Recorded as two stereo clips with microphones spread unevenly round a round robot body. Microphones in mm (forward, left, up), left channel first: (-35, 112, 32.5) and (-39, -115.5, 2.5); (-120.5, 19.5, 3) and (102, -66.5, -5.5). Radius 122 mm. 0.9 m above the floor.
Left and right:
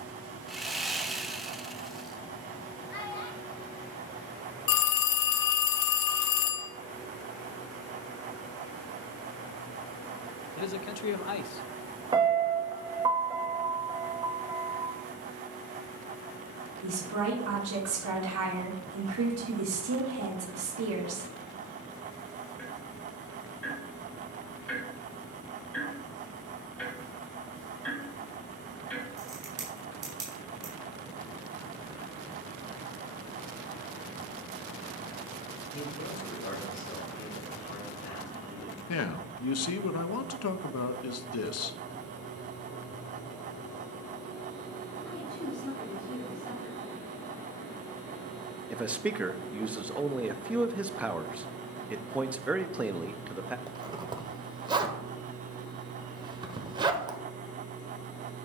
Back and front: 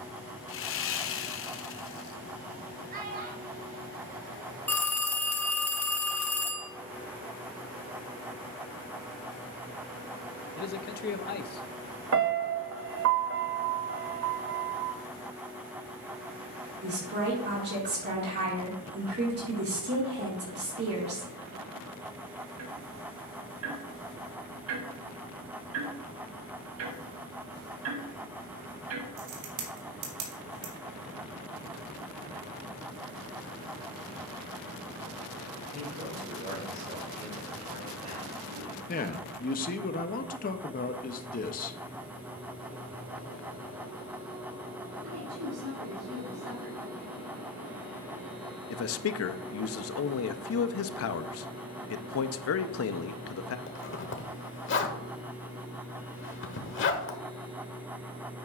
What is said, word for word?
It is a country of ice. These bright objects spread higher and proved to be the steel heads of spears. Yeah, you see, what I want to talk about is this. If a speaker uses only a few of his powers, it points very plainly to the fact.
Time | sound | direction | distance
0.5 | sawing | 175° right | 0.7 m
2.9 | a child speaking | 35° left | 1.6 m
4.7 | a phone ringing | 75° left | 0.7 m
10.6 | a man speaking | 105° left | 0.6 m
12.1 | a piano | 30° right | 0.7 m
16.8 | a woman speaking | 70° right | 2 m
22.6 | ticking | straight ahead | 1.9 m
29.2 | a crack | 15° right | 3 m
35.7 | a man speaking | 40° left | 3 m
38.9 | a man speaking | 105° left | 0.6 m
45.0 | a woman speaking | 15° left | 3 m
48.7 | a man speaking | 175° right | 0.7 m
53.7 | a zipper | 165° right | 1.2 m